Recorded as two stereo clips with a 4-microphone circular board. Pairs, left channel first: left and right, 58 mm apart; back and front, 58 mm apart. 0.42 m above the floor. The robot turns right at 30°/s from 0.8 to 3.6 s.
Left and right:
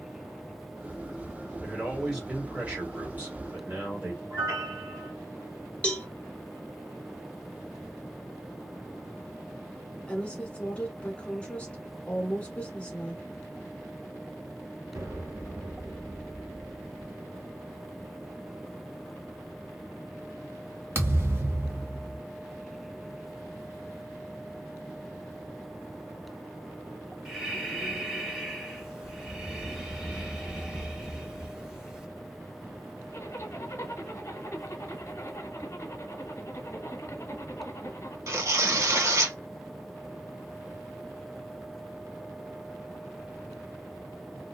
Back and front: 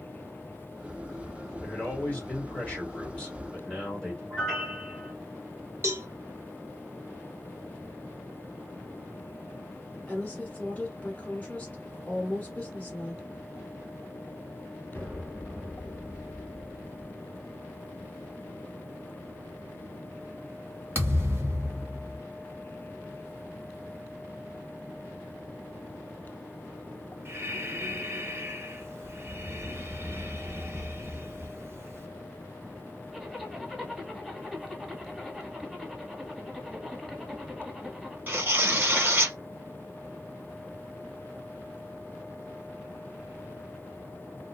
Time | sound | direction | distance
1.6 | a man speaking | 175° right | 1.3 m
4.3 | a piano | 90° right | 1.7 m
5.8 | a cowbell | 25° left | 0.6 m
10.1 | a woman speaking | 140° left | 1.1 m
14.9 | an explosion | 115° right | 1.4 m
20.9 | a thud | 50° right | 0.9 m
27.2 | breathing | 10° right | 0.8 m
33.1 | a zipper | 85° left | 0.9 m
38.3 | tearing paper | 55° right | 0.6 m